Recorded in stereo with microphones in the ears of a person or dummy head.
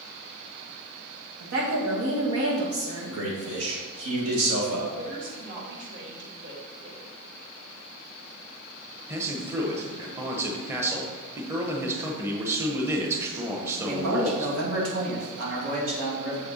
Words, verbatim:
Rebecca Rowena Randall, sir. The great fish heaved itself up. Birds cannot be trained to live here. Passing through it, Colonsett Castle, the Earl and his company were soon within its strong stone walls. We marched November twentieth on our voyage down the river.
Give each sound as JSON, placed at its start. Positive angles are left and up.
{"t": 1.4, "sound": "a woman speaking", "side_deg": -65, "distance_m": 2.5}
{"t": 3.1, "sound": "a man speaking", "side_deg": -85, "distance_m": 2.5}
{"t": 5.0, "sound": "a woman speaking", "side_deg": -50, "distance_m": 3.0}
{"t": 9.1, "sound": "a man speaking", "side_deg": -15, "distance_m": 1.1}
{"t": 13.8, "sound": "a man speaking", "side_deg": -80, "distance_m": 2.5}